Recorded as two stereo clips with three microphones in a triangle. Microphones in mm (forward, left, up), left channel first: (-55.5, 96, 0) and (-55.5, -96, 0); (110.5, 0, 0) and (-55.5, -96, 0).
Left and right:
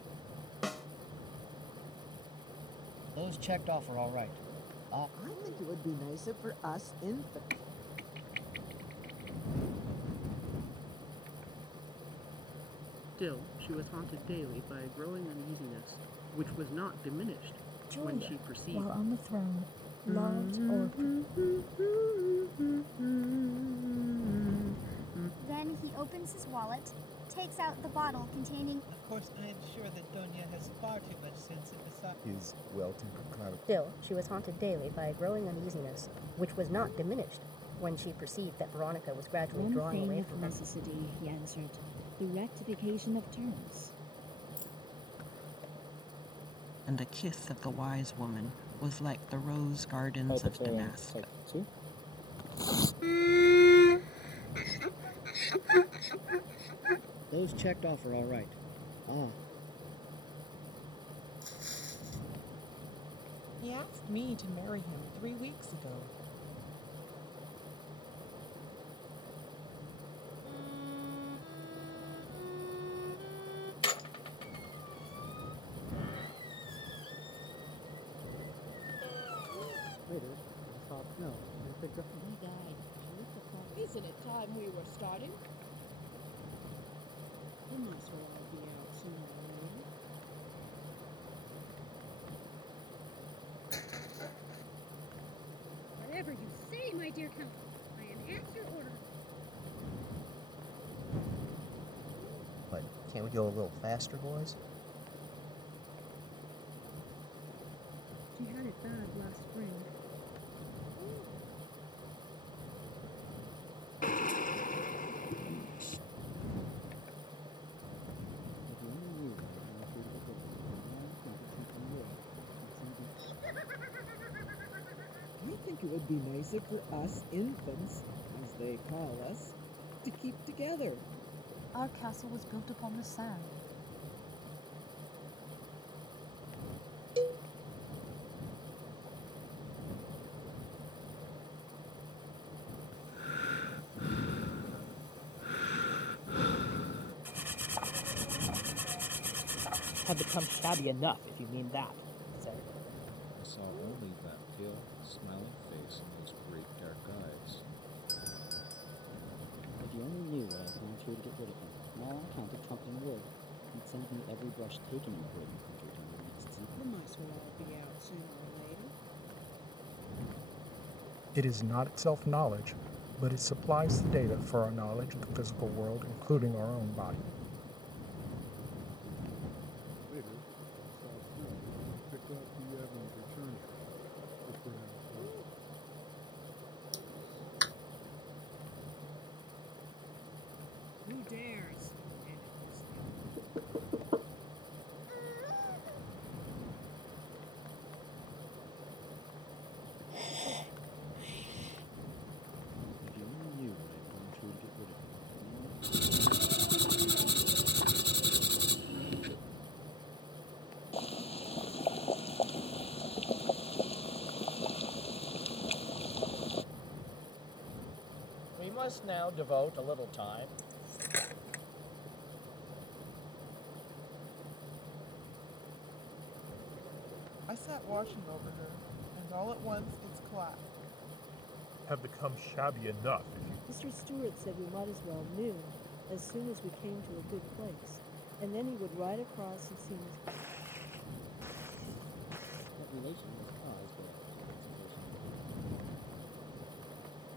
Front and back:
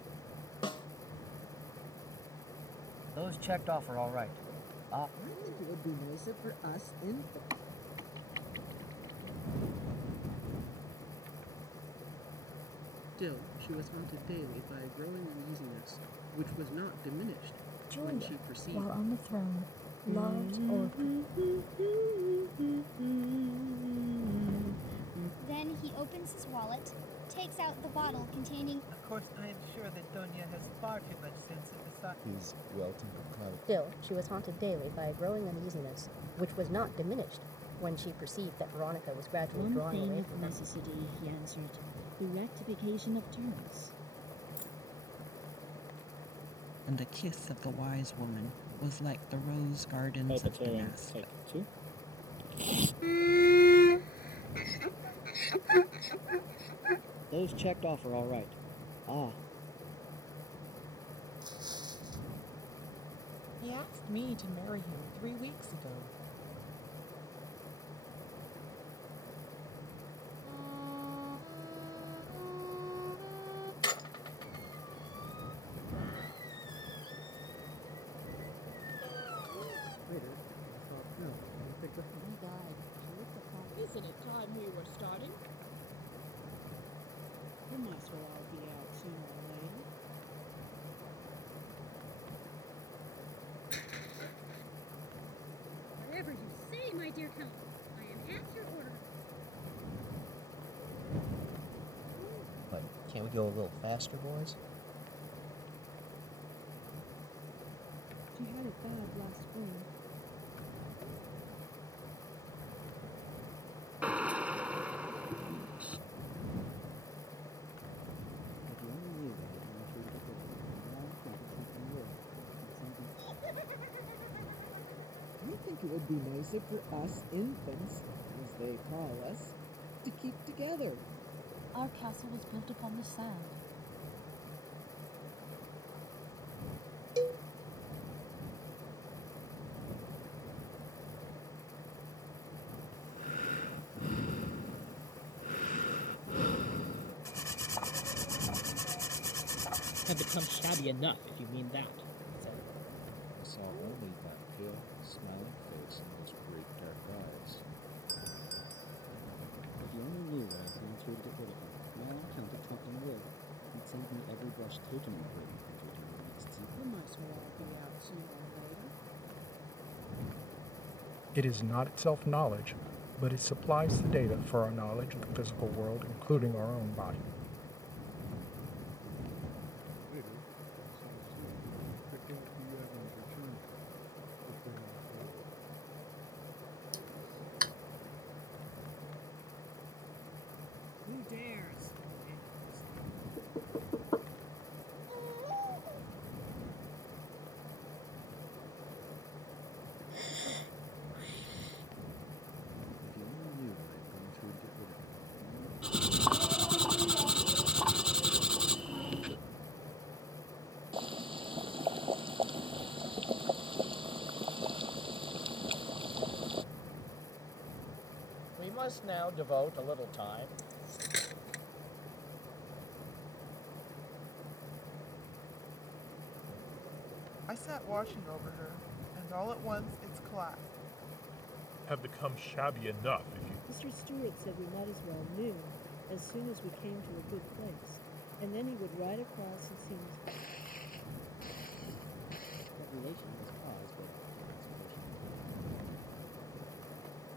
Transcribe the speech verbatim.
Those checked off are all right. Uh, I think it would be nicer for us in... Still, she was haunted daily by a growing uneasiness, which was not diminished Julia, when she perceived... while on the throne, loved or... Then he opens his wallet, takes out the bottle containing... Of course, I am sure that Doña has far too much sense in besides... His well-tempered cloud. Still, she was haunted daily by a growing uneasiness, which was not diminished when she perceived that Veronica was gradually One drawing away from her. One thing of necessity, he answered, the rectification of terms. And the kiss of the wise woman was like the rose gardens of Damascus. Those checked off are all right. Ah. He asked me to marry him three weeks ago. Later, I thought, no, I picked up. He died. Isn't it time we were starting? The niece will all be out sooner or later. Whatever you say, my dear Count, I am at your order. But can't we go a little faster, boys? She had it bad last spring. It would be nicer for us infants, as they call us, to keep together. Our castle was built upon the sand. Have become shabby enough, if you mean that, said it. I saw only that pale, smiling face and those great dark eyes. If you only knew what I've gone through to get rid of him. From all on account of Trumpton Wood, he'd send me every brush taken in the Graven country to the next season. The mouse will all be out sooner or later. It is not itself knowledge, but it supplies the data for our knowledge of the physical world, including our own body. We must now devote a little time I sat watching over her, and all at once it's collapsed. Have become shabby enough if you... Mister Stewart said we might as well noon as soon as we came to a good place, and then he would ride across and see us. That relation was caused by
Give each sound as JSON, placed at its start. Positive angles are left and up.
{"t": 0.6, "sound": "a snare drum", "azimuth_deg": 0}
{"t": 3.1, "sound": "a man speaking", "azimuth_deg": -75}
{"t": 5.2, "sound": "a woman speaking", "azimuth_deg": 0}
{"t": 7.5, "sound": "a crack", "azimuth_deg": -80}
{"t": 13.2, "sound": "a woman speaking", "azimuth_deg": -170}
{"t": 17.9, "sound": "a woman speaking", "azimuth_deg": -35}
{"t": 20.1, "sound": "singing", "azimuth_deg": 165}
{"t": 25.4, "sound": "a woman speaking", "azimuth_deg": -15}
{"t": 28.9, "sound": "a man speaking", "azimuth_deg": -75}
{"t": 32.2, "sound": "a man speaking", "azimuth_deg": -150}
{"t": 33.7, "sound": "a woman speaking", "azimuth_deg": -130}
{"t": 39.5, "sound": "a woman speaking", "azimuth_deg": -130}
{"t": 44.6, "sound": "a dropped coin", "azimuth_deg": 45}
{"t": 46.9, "sound": "a woman speaking", "azimuth_deg": 5}
{"t": 50.3, "sound": "tearing paper", "azimuth_deg": 160}
{"t": 53.0, "sound": "a shout", "azimuth_deg": 65}
{"t": 57.3, "sound": "a man speaking", "azimuth_deg": 85}
{"t": 61.4, "sound": "an explosion", "azimuth_deg": -80}
{"t": 63.6, "sound": "a woman speaking", "azimuth_deg": 65}
{"t": 70.5, "sound": "a violin", "azimuth_deg": -80}
{"t": 73.8, "sound": "a squeak", "azimuth_deg": 70}
{"t": 80.1, "sound": "a man speaking", "azimuth_deg": 20}
{"t": 82.1, "sound": "a woman speaking", "azimuth_deg": 140}
{"t": 83.8, "sound": "a woman speaking", "azimuth_deg": 50}
{"t": 87.7, "sound": "a woman speaking", "azimuth_deg": -95}
{"t": 93.7, "sound": "a squeak", "azimuth_deg": 20}
{"t": 96.0, "sound": "a woman speaking", "azimuth_deg": 50}
{"t": 102.7, "sound": "a man speaking", "azimuth_deg": -140}
{"t": 108.3, "sound": "a woman speaking", "azimuth_deg": -90}
{"t": 114.0, "sound": "a drill", "azimuth_deg": 125}
{"t": 118.7, "sound": "a man speaking", "azimuth_deg": 80}
{"t": 123.2, "sound": "laughter", "azimuth_deg": 85}
{"t": 125.4, "sound": "a woman speaking", "azimuth_deg": 150}
{"t": 131.7, "sound": "a woman speaking", "azimuth_deg": 155}
{"t": 137.2, "sound": "a cowbell", "azimuth_deg": -110}
{"t": 142.9, "sound": "breathing", "azimuth_deg": 70}
{"t": 147.2, "sound": "cutlery clinking", "azimuth_deg": -25}
{"t": 150.1, "sound": "a man speaking", "azimuth_deg": 15}
{"t": 153.3, "sound": "a man speaking", "azimuth_deg": 70}
{"t": 158.1, "sound": "a doorbell", "azimuth_deg": 15}
{"t": 159.8, "sound": "a man speaking", "azimuth_deg": 35}
{"t": 166.8, "sound": "a woman speaking", "azimuth_deg": 145}
{"t": 171.3, "sound": "a man speaking", "azimuth_deg": -40}
{"t": 180.1, "sound": "a man speaking", "azimuth_deg": -165}
{"t": 186.9, "sound": "a pop", "azimuth_deg": -110}
{"t": 191.1, "sound": "a man speaking", "azimuth_deg": -120}
{"t": 193.4, "sound": "knocking", "azimuth_deg": -35}
{"t": 195.1, "sound": "a baby crying", "azimuth_deg": -95}
{"t": 200.1, "sound": "breathing", "azimuth_deg": -145}
{"t": 203.0, "sound": "a man speaking", "azimuth_deg": 45}
{"t": 205.8, "sound": "cutlery clinking", "azimuth_deg": -65}
{"t": 210.9, "sound": "boiling", "azimuth_deg": 145}
{"t": 218.6, "sound": "a man speaking", "azimuth_deg": 65}
{"t": 220.6, "sound": "cutlery clinking", "azimuth_deg": 10}
{"t": 227.5, "sound": "a woman speaking", "azimuth_deg": -60}
{"t": 231.9, "sound": "a man speaking", "azimuth_deg": -60}
{"t": 233.7, "sound": "a woman speaking", "azimuth_deg": -10}
{"t": 240.3, "sound": "breaking glass", "azimuth_deg": -15}
{"t": 242.8, "sound": "a man speaking", "azimuth_deg": 70}